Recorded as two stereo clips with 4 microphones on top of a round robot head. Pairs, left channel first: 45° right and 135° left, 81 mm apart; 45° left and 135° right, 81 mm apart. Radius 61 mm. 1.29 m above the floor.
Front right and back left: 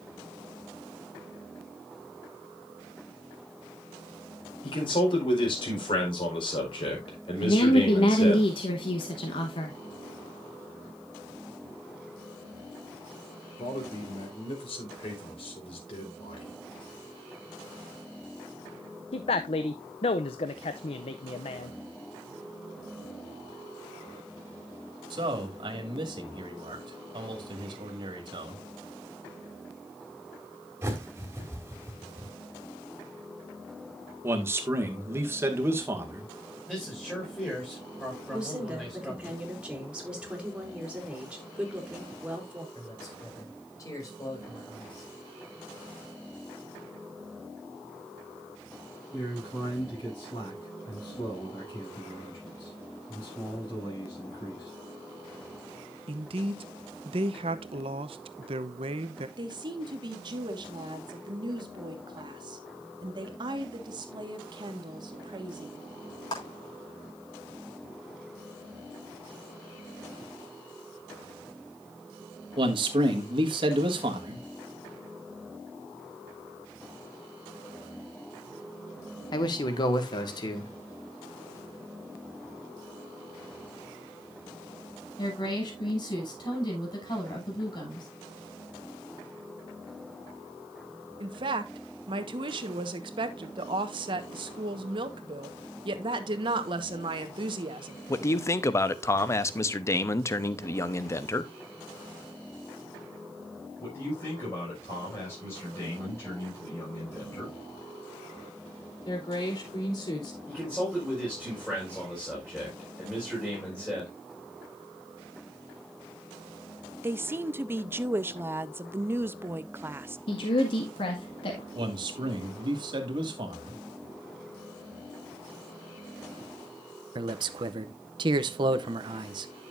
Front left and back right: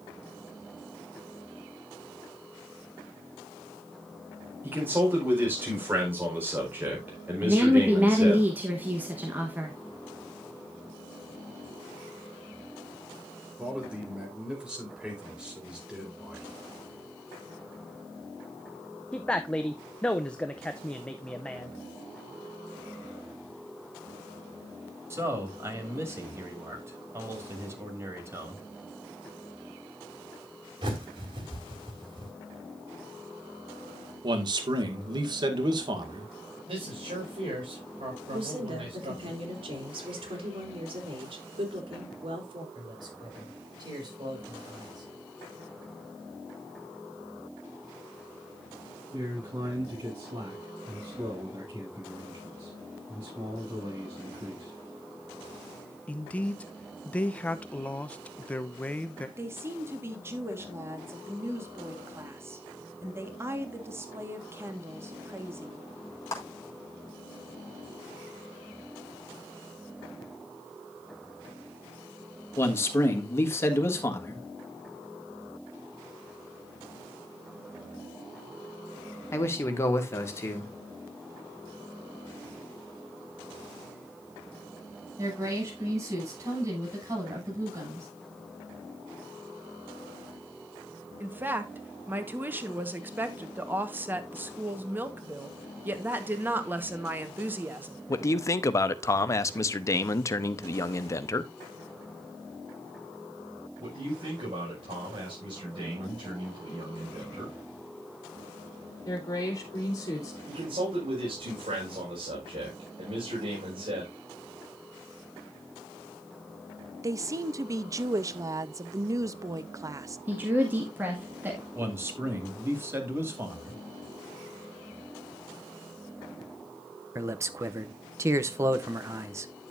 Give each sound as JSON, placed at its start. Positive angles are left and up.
{"t": 4.6, "sound": "a man speaking", "azimuth_deg": -70, "distance_m": 4.5}
{"t": 7.4, "sound": "a woman speaking", "azimuth_deg": -65, "distance_m": 1.2}
{"t": 13.6, "sound": "a man speaking", "azimuth_deg": -55, "distance_m": 4.5}
{"t": 19.1, "sound": "a man speaking", "azimuth_deg": -35, "distance_m": 0.6}
{"t": 25.1, "sound": "a man speaking", "azimuth_deg": 165, "distance_m": 2.0}
{"t": 30.8, "sound": "a bird", "azimuth_deg": -160, "distance_m": 3.0}
{"t": 34.2, "sound": "a man speaking", "azimuth_deg": -165, "distance_m": 2.0}
{"t": 36.7, "sound": "a man speaking", "azimuth_deg": -125, "distance_m": 7.0}
{"t": 38.3, "sound": "a woman speaking", "azimuth_deg": -145, "distance_m": 3.5}
{"t": 42.8, "sound": "a man speaking", "azimuth_deg": -95, "distance_m": 5.0}
{"t": 49.1, "sound": "a man speaking", "azimuth_deg": -100, "distance_m": 7.0}
{"t": 56.1, "sound": "a man speaking", "azimuth_deg": 120, "distance_m": 0.8}
{"t": 59.4, "sound": "a woman speaking", "azimuth_deg": 165, "distance_m": 1.8}
{"t": 66.3, "sound": "a clap", "azimuth_deg": -10, "distance_m": 3.5}
{"t": 72.6, "sound": "a man speaking", "azimuth_deg": 105, "distance_m": 1.5}
{"t": 79.3, "sound": "a man speaking", "azimuth_deg": -15, "distance_m": 1.8}
{"t": 85.2, "sound": "a woman speaking", "azimuth_deg": -80, "distance_m": 7.0}
{"t": 91.2, "sound": "a woman speaking", "azimuth_deg": 155, "distance_m": 1.3}
{"t": 98.1, "sound": "a man speaking", "azimuth_deg": 0, "distance_m": 0.8}
{"t": 103.8, "sound": "a man speaking", "azimuth_deg": -105, "distance_m": 6.5}
{"t": 109.0, "sound": "a woman speaking", "azimuth_deg": -10, "distance_m": 3.5}
{"t": 110.5, "sound": "a man speaking", "azimuth_deg": -125, "distance_m": 5.5}
{"t": 117.0, "sound": "a woman speaking", "azimuth_deg": -170, "distance_m": 0.7}
{"t": 120.3, "sound": "a woman speaking", "azimuth_deg": -65, "distance_m": 1.9}
{"t": 121.8, "sound": "a man speaking", "azimuth_deg": 165, "distance_m": 2.0}
{"t": 127.2, "sound": "a man speaking", "azimuth_deg": 165, "distance_m": 0.7}